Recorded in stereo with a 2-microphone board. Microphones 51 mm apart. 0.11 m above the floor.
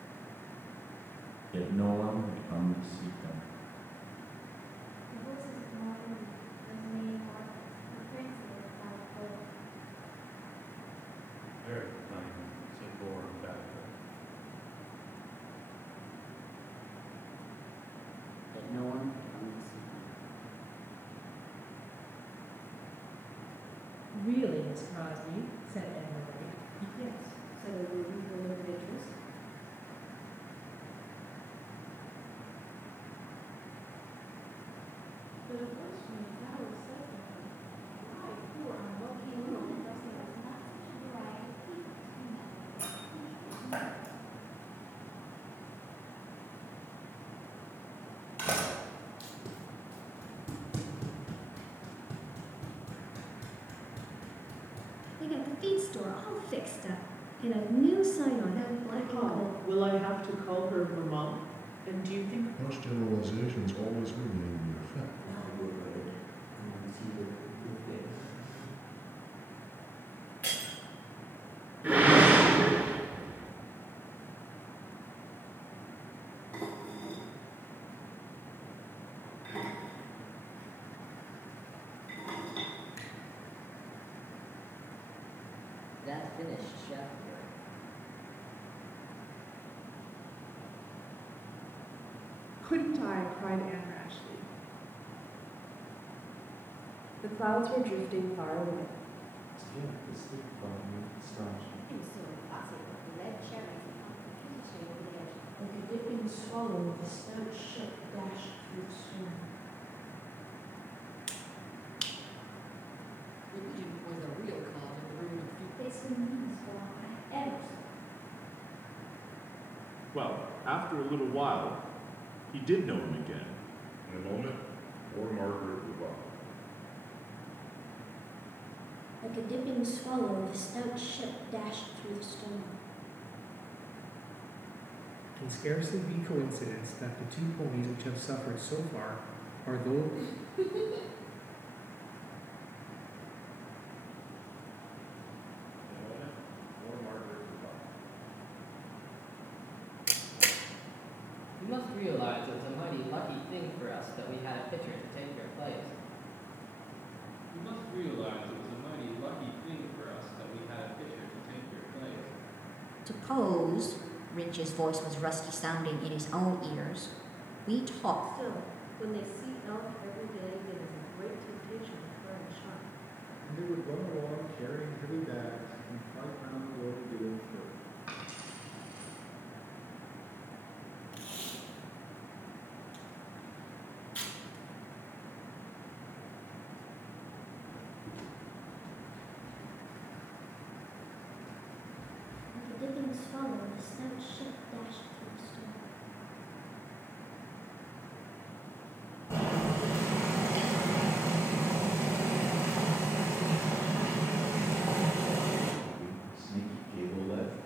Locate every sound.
1.5 s a man speaking: 30° right (ahead or behind), 1.4 m
5.1 s a woman speaking: 45° left (ahead or behind), 3.5 m
11.6 s a man speaking: 10° right (ahead or behind), 2 m
18.5 s a man speaking: 50° left (ahead or behind), 2.0 m
24.1 s a woman speaking: 10° left (ahead or behind), 1.3 m
27.0 s a woman speaking: 25° left (ahead or behind), 1.5 m
35.4 s a woman speaking: 10° left (ahead or behind), 1.7 m
39.2 s a woman speaking: 35° left (ahead or behind), 2.5 m
42.8 s a door slam: 35° left (ahead or behind), 2.5 m
49.2 s tape being pulled: 25° right (ahead or behind), 3 m
55.2 s a woman speaking: 15° left (ahead or behind), 1.2 m
58.5 s a woman speaking: 25° right (ahead or behind), 2.5 m
62.6 s a man speaking: centre (ahead or behind), 1.9 m
65.1 s a man speaking: 45° left (ahead or behind), 4 m
68.0 s a phone buzzing: 20° right (ahead or behind), 1.5 m
70.4 s breaking glass: 30° left (ahead or behind), 3.5 m
71.8 s a whoosh: 30° right (ahead or behind), 1.1 m
76.5 s dishes clattering: 30° left (ahead or behind), 3 m
83.0 s a camera shutter: 75° left (ahead or behind), 2.5 m
86.0 s a man speaking: 5° right (ahead or behind), 2 m
92.6 s a woman speaking: 20° left (ahead or behind), 1.4 m
97.2 s a woman speaking: 40° left (ahead or behind), 1.8 m
99.5 s a man speaking: 20° right (ahead or behind), 4.5 m
101.9 s a woman speaking: 40° left (ahead or behind), 2.5 m
105.6 s a woman speaking: 30° right (ahead or behind), 4.5 m
111.3 s a finger snap: 15° left (ahead or behind), 1.0 m
113.5 s a man speaking: 20° left (ahead or behind), 1.4 m
115.8 s a woman speaking: 45° left (ahead or behind), 3 m
120.1 s a man speaking: 10° right (ahead or behind), 1.1 m
124.1 s a man speaking: 5° right (ahead or behind), 2.5 m
129.2 s a woman speaking: 20° right (ahead or behind), 2 m
135.4 s a man speaking: 35° left (ahead or behind), 1.4 m
140.2 s a giggle: 25° right (ahead or behind), 3.5 m
145.8 s a man speaking: 15° left (ahead or behind), 2.5 m
150.1 s a camera shutter: 40° right (ahead or behind), 0.7 m
151.6 s a man speaking: 40° left (ahead or behind), 2 m
157.5 s a man speaking: 10° right (ahead or behind), 1.8 m
163.1 s a woman speaking: 15° left (ahead or behind), 1.1 m
168.2 s a woman speaking: 25° right (ahead or behind), 1.4 m
173.4 s a man speaking: 15° left (ahead or behind), 1.2 m
178.1 s a dropped coin: 30° right (ahead or behind), 1.9 m
181.1 s tape being pulled: 25° left (ahead or behind), 1.7 m
187.7 s footsteps: 65° left (ahead or behind), 0.9 m; by 192.4 s 5° left (ahead or behind), 7.5 m
192.5 s a woman speaking: 15° right (ahead or behind), 1.5 m
199.3 s boiling: 65° left (ahead or behind), 2.5 m
205.8 s a man speaking: centre (ahead or behind), 4 m